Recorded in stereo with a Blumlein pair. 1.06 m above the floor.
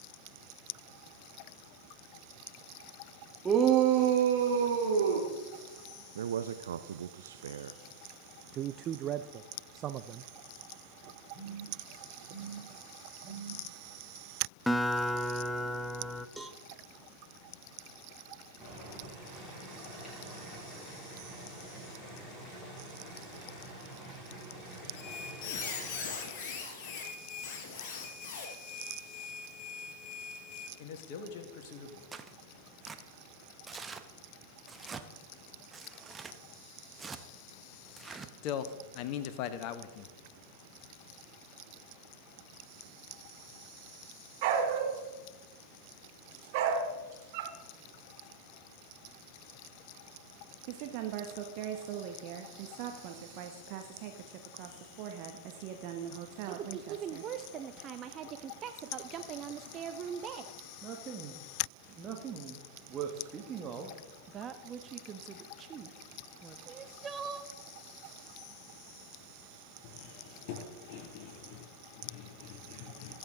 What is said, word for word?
Ooh! There was a constable to spare. Too, too dreadful, some of them. In this diligent pursuit of... Still, I mean to fight it out with you. Mister Dunbar spoke very slowly here and stopped once or twice to pass his handkerchief across his forehead as he had done in the hotel at Winchester. It would be even worse than the time I had to confess about jumping on the spare room bed. Nothing, nothing worth speaking of. That which he considered cheap. Please don't!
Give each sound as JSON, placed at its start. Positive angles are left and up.
{"t": 3.5, "sound": "a shout", "azimuth_deg": -20, "distance_m": 1.0}
{"t": 6.2, "sound": "a man speaking", "azimuth_deg": -65, "distance_m": 0.5}
{"t": 8.5, "sound": "a man speaking", "azimuth_deg": -30, "distance_m": 0.5}
{"t": 11.3, "sound": "a phone buzzing", "azimuth_deg": -40, "distance_m": 2.5}
{"t": 14.7, "sound": "a guitar", "azimuth_deg": 0, "distance_m": 0.6}
{"t": 16.4, "sound": "a cowbell", "azimuth_deg": -10, "distance_m": 0.9}
{"t": 18.6, "sound": "boiling", "azimuth_deg": 5, "distance_m": 7.5}
{"t": 25.0, "sound": "a squeak", "azimuth_deg": 40, "distance_m": 3.0}
{"t": 30.8, "sound": "a man speaking", "azimuth_deg": 50, "distance_m": 1.6}
{"t": 32.1, "sound": "tearing paper", "azimuth_deg": -15, "distance_m": 0.9}
{"t": 38.4, "sound": "a man speaking", "azimuth_deg": 40, "distance_m": 1.0}
{"t": 44.4, "sound": "a dog barking", "azimuth_deg": -45, "distance_m": 1.5}
{"t": 50.7, "sound": "a woman speaking", "azimuth_deg": -45, "distance_m": 1.2}
{"t": 56.5, "sound": "a woman speaking", "azimuth_deg": -30, "distance_m": 0.6}
{"t": 60.8, "sound": "a man speaking", "azimuth_deg": -25, "distance_m": 1.7}
{"t": 64.3, "sound": "a woman speaking", "azimuth_deg": -25, "distance_m": 1.1}
{"t": 66.7, "sound": "crying", "azimuth_deg": -25, "distance_m": 0.9}
{"t": 69.8, "sound": "cutlery clinking", "azimuth_deg": 45, "distance_m": 6.0}